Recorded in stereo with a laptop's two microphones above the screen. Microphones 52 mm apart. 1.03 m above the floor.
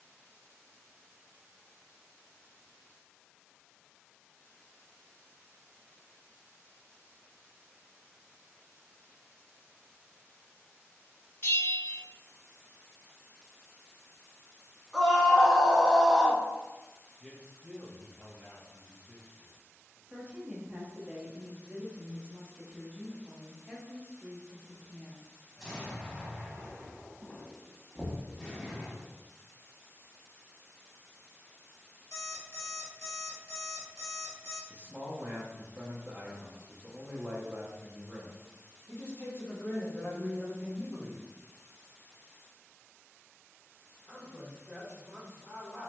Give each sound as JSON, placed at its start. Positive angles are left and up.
{"t": 11.4, "sound": "a bell", "side_deg": 50, "distance_m": 0.6}
{"t": 14.9, "sound": "a scream", "side_deg": 5, "distance_m": 1.4}
{"t": 17.2, "sound": "a man speaking", "side_deg": -15, "distance_m": 1.0}
{"t": 20.1, "sound": "a woman speaking", "side_deg": -20, "distance_m": 0.6}
{"t": 25.6, "sound": "an explosion", "side_deg": -5, "distance_m": 1.2}
{"t": 27.9, "sound": "knocking", "side_deg": 20, "distance_m": 0.5}
{"t": 32.1, "sound": "an alarm clock", "side_deg": 70, "distance_m": 1.1}
{"t": 34.7, "sound": "a man speaking", "side_deg": -25, "distance_m": 0.5}
{"t": 38.9, "sound": "a man speaking", "side_deg": 35, "distance_m": 0.7}
{"t": 44.1, "sound": "a man speaking", "side_deg": 60, "distance_m": 1.8}